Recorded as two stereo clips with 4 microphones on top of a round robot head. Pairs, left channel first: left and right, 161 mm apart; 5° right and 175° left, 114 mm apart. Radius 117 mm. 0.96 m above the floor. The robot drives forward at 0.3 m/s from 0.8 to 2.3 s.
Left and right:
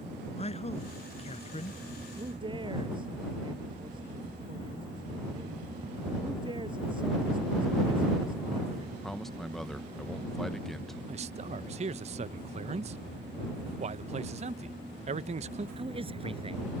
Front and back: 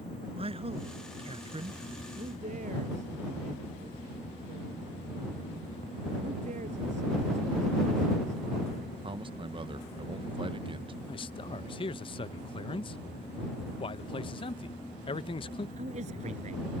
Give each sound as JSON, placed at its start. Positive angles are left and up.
{"t": 0.4, "sound": "a man speaking", "azimuth_deg": 140}
{"t": 2.1, "sound": "a man speaking", "azimuth_deg": -150}
{"t": 9.0, "sound": "a man speaking", "azimuth_deg": 180}
{"t": 11.1, "sound": "a man speaking", "azimuth_deg": -45}
{"t": 15.8, "sound": "a man speaking", "azimuth_deg": -145}